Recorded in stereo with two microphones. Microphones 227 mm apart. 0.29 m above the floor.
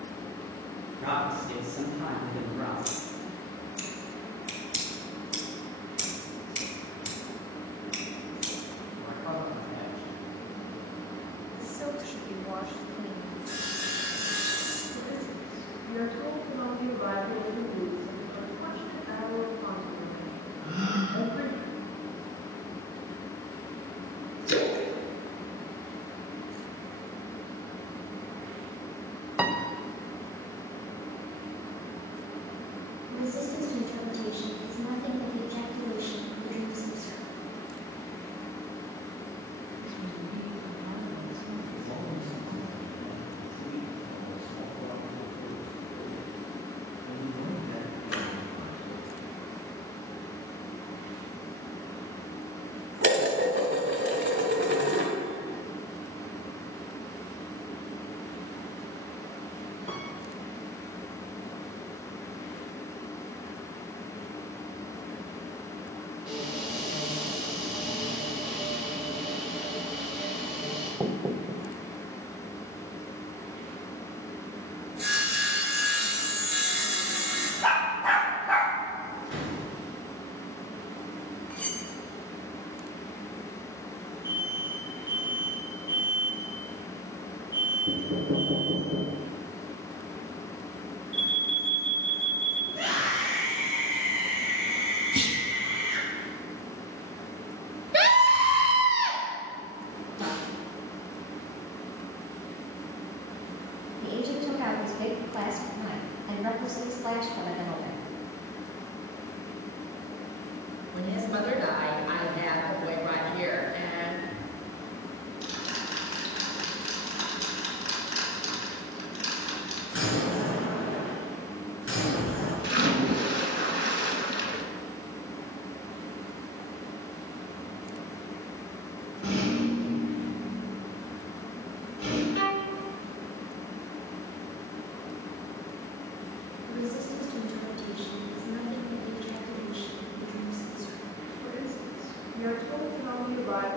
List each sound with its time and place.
1.0 s a man speaking: 15° right (ahead or behind), 4 m; by 2.8 s 10° right (ahead or behind), 3 m
2.9 s scissors: 35° right (ahead or behind), 1.9 m
9.0 s a man speaking: 20° left (ahead or behind), 1.9 m
11.6 s a woman speaking: centre (ahead or behind), 1.1 m
13.5 s sawing: 60° left (ahead or behind), 2.0 m
14.9 s a woman speaking: 65° left (ahead or behind), 2.5 m
20.6 s a gasp: 20° right (ahead or behind), 3.5 m
24.5 s a splash: 70° left (ahead or behind), 1.5 m
29.4 s a piano: 5° right (ahead or behind), 0.8 m
33.1 s a woman speaking: 15° right (ahead or behind), 3 m
39.8 s a woman speaking: 40° right (ahead or behind), 1.9 m
41.7 s a man speaking: 40° left (ahead or behind), 2.5 m
48.1 s a clap: 75° left (ahead or behind), 2.5 m
53.0 s dishes clattering: 55° right (ahead or behind), 1.3 m
59.9 s a piano: 30° left (ahead or behind), 1.6 m
66.3 s a cupboard door: 5° right (ahead or behind), 4 m
71.0 s knocking: 15° right (ahead or behind), 0.7 m
75.0 s sawing: 50° right (ahead or behind), 2.0 m
77.6 s a dog barking: 5° left (ahead or behind), 4 m
79.3 s an explosion: 60° right (ahead or behind), 2 m
81.5 s cutlery clinking: 5° left (ahead or behind), 1.2 m
84.2 s an alarm: 15° left (ahead or behind), 4 m
87.9 s knocking: 60° right (ahead or behind), 2 m
91.1 s an alarm: 40° right (ahead or behind), 2.0 m
92.7 s a scream: 10° right (ahead or behind), 4 m
95.2 s a clunk: 65° right (ahead or behind), 1.3 m
97.9 s a scream: 50° right (ahead or behind), 1.4 m
100.2 s a snare drum: 20° right (ahead or behind), 4.5 m
104.0 s a woman speaking: 20° right (ahead or behind), 2 m
110.9 s a woman speaking: 65° left (ahead or behind), 2 m
114.3 s ticking: 30° right (ahead or behind), 1.9 m
119.9 s an explosion: 75° left (ahead or behind), 2.5 m
122.6 s a splash: 55° right (ahead or behind), 1.0 m
129.2 s a rattle: 50° right (ahead or behind), 3.5 m
132.3 s a violin: 50° left (ahead or behind), 1.3 m
136.7 s a woman speaking: 70° left (ahead or behind), 3.5 m
141.4 s a woman speaking: 15° right (ahead or behind), 3 m